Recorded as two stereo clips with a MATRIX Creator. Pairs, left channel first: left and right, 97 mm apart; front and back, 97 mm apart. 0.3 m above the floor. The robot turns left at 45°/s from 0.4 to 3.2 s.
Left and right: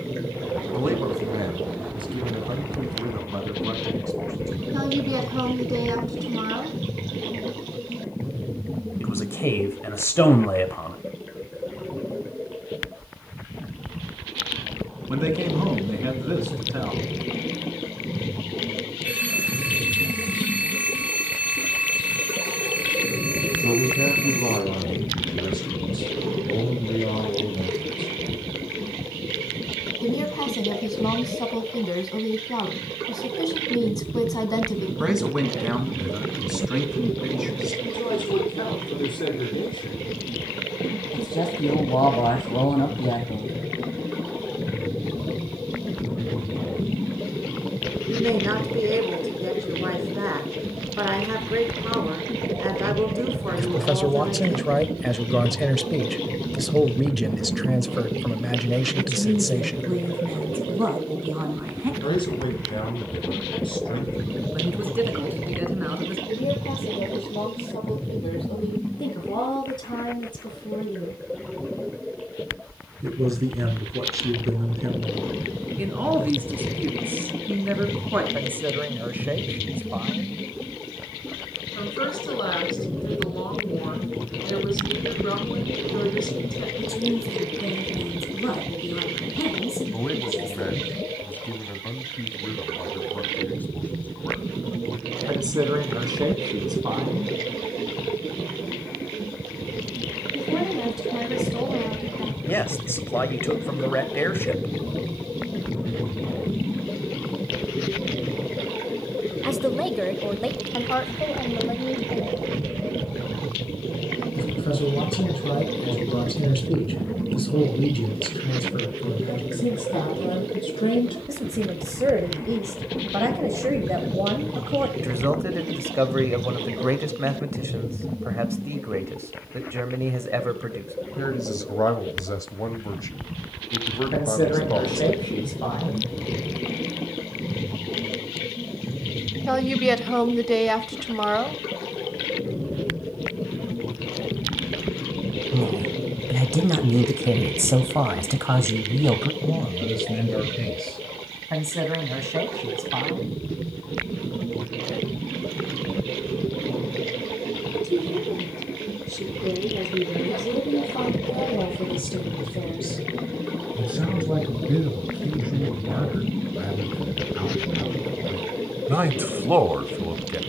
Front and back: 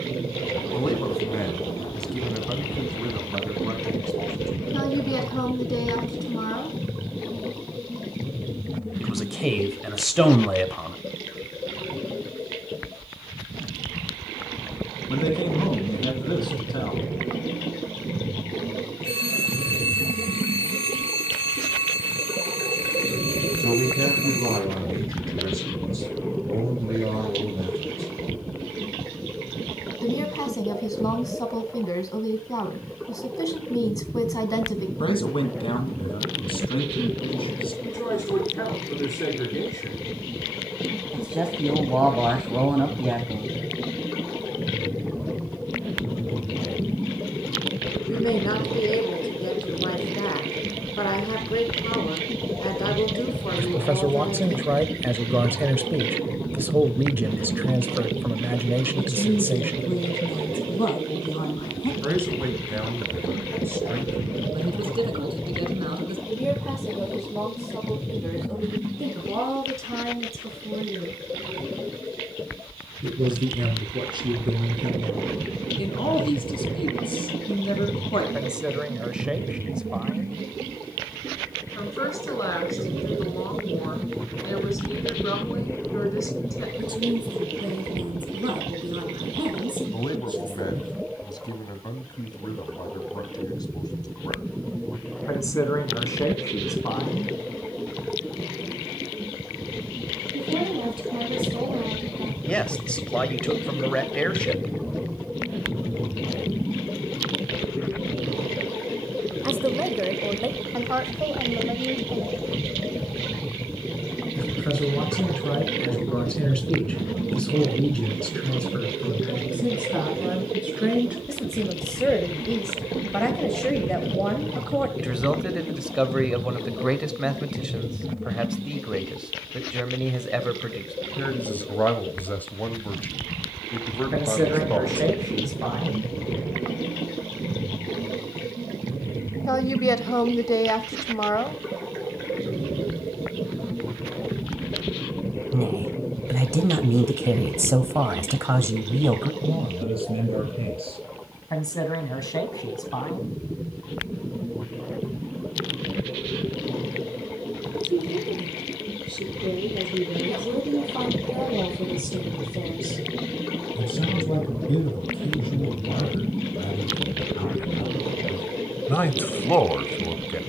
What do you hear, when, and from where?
0.7 s a man speaking: 25° right, 2.5 m; by 4.6 s 135° right, 2.5 m
4.7 s a woman speaking: 40° right, 3.5 m
9.0 s a man speaking: 95° left, 1.3 m
15.1 s a man speaking: 35° right, 3.5 m
19.0 s a phone ringing: 165° right, 4 m
23.6 s a man speaking: 125° left, 6 m
30.0 s a woman speaking: 45° left, 2.5 m
35.0 s a man speaking: 10° right, 2.5 m
37.8 s a man speaking: 70° left, 4.5 m
41.1 s a man speaking: 105° left, 1.4 m
48.1 s a woman speaking: 35° right, 3.5 m
53.6 s a man speaking: straight behind, 0.9 m
59.0 s a woman speaking: 25° right, 2.5 m
62.0 s a man speaking: 115° left, 4.5 m
64.5 s a man speaking: 160° right, 2.5 m
66.3 s a woman speaking: 90° left, 8 m
69.0 s a woman speaking: 125° left, 5 m
73.0 s a man speaking: 145° right, 3.5 m
75.8 s a woman speaking: 20° right, 3 m
78.3 s a man speaking: 115° right, 0.9 m
81.8 s a woman speaking: 55° left, 4 m
86.8 s a woman speaking: 140° left, 4 m
89.9 s a man speaking: 25° left, 1.9 m
95.3 s a man speaking: 50° right, 3 m
100.3 s a woman speaking: 175° right, 3 m
102.5 s a man speaking: 65° left, 1.3 m
109.4 s a woman speaking: straight behind, 0.9 m
110.7 s a woman speaking: 135° left, 1.4 m
114.3 s a man speaking: 80° left, 4 m
119.5 s a woman speaking: 105° left, 5 m
121.3 s a woman speaking: 80° right, 1.3 m
125.0 s a man speaking: 105° right, 1.2 m
131.2 s a man speaking: 65° left, 1.3 m
134.1 s a man speaking: 125° left, 4.5 m
139.5 s a woman speaking: straight ahead, 1.1 m
145.5 s a woman speaking: 135° right, 1.4 m
149.4 s a man speaking: 175° left, 4.5 m
151.5 s a man speaking: 40° right, 2.5 m
157.6 s a woman speaking: 145° right, 4.5 m
160.2 s a woman speaking: 110° left, 6.5 m
163.8 s a man speaking: 20° right, 3.5 m
168.9 s a man speaking: 45° right, 0.9 m